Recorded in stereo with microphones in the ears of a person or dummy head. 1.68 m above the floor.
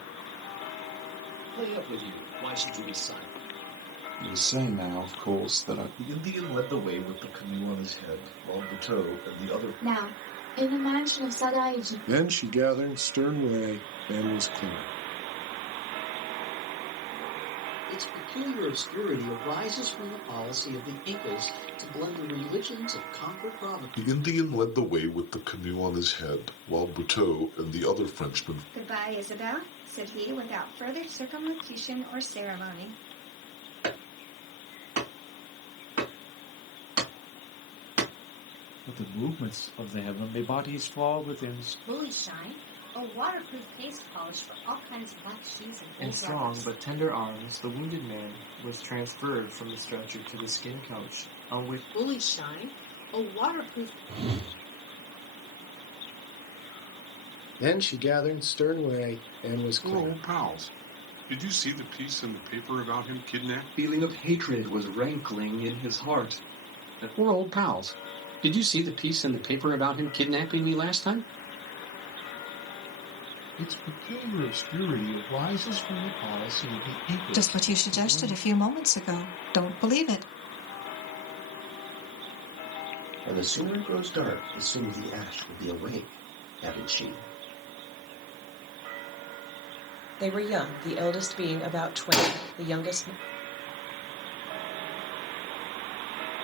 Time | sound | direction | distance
1.6 | a man speaking | 65° right (ahead or behind) | 1.7 m
4.2 | a man speaking | 25° right (ahead or behind) | 1.4 m
6.0 | a man speaking | 75° right (ahead or behind) | 1.4 m
9.8 | a woman speaking | 55° right (ahead or behind) | 2.5 m
12.1 | a man speaking | 80° right | 0.7 m
17.9 | a man speaking | 65° right (ahead or behind) | 3 m
24.0 | a man speaking | 65° left (ahead or behind) | 0.8 m
28.7 | a woman speaking | 40° right (ahead or behind) | 1.3 m
33.8 | chopping | 60° right (ahead or behind) | 3 m
38.9 | a man speaking | 45° left (ahead or behind) | 0.5 m
41.9 | a woman speaking | 40° right (ahead or behind) | 2 m
46.0 | a man speaking | 15° right (ahead or behind) | 1.4 m
51.9 | a woman speaking | 40° left (ahead or behind) | 0.7 m
54.1 | a whoosh | 25° right (ahead or behind) | 0.5 m
57.6 | a man speaking | 50° left (ahead or behind) | 0.7 m
59.8 | a man speaking | 65° right (ahead or behind) | 1.1 m
63.8 | a man speaking | 55° right (ahead or behind) | 1.2 m
67.2 | a man speaking | 30° right (ahead or behind) | 0.8 m
73.6 | a man speaking | 50° left (ahead or behind) | 0.9 m
77.3 | a woman speaking | 80° left | 0.6 m
83.2 | a man speaking | 70° right (ahead or behind) | 1.6 m
90.2 | a woman speaking | centre (ahead or behind) | 1.1 m
92.1 | a gunshot | 5° right (ahead or behind) | 0.8 m